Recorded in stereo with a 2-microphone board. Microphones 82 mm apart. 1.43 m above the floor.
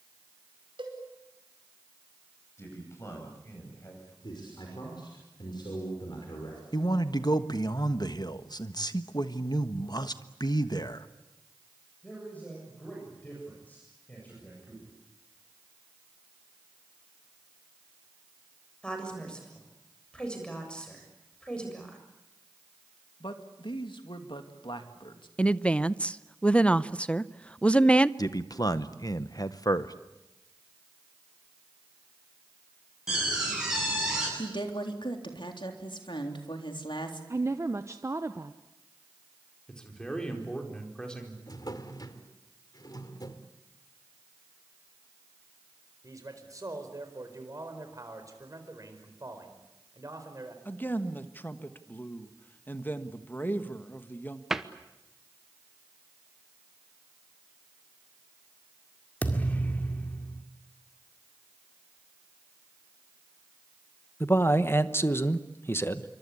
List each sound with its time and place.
0.8 s a cowbell: 85° right, 5 m
2.6 s a man speaking: 35° left (ahead or behind), 9 m
4.2 s a man speaking: 60° left (ahead or behind), 6 m
6.7 s a man speaking: 55° left (ahead or behind), 1.4 m
12.0 s a man speaking: 20° left (ahead or behind), 7.5 m
18.8 s a woman speaking: 10° left (ahead or behind), 7 m
23.2 s a man speaking: 80° left, 2.5 m
25.4 s a woman speaking: 15° left (ahead or behind), 0.6 m
28.2 s a man speaking: 50° left (ahead or behind), 1.1 m
33.1 s a door slam: 5° right (ahead or behind), 8 m
34.4 s a woman speaking: 75° left (ahead or behind), 3.5 m
37.3 s a woman speaking: 35° right (ahead or behind), 0.9 m
39.7 s a man speaking: 10° left (ahead or behind), 4.5 m
41.5 s a drawer: 50° left (ahead or behind), 1.8 m
46.0 s a man speaking: 45° right (ahead or behind), 4.5 m
50.6 s a woman speaking: 25° left (ahead or behind), 1.5 m
54.5 s a cupboard door: 5° right (ahead or behind), 1.0 m
59.2 s a thud: 20° left (ahead or behind), 1.9 m
64.2 s a man speaking: 30° left (ahead or behind), 1.2 m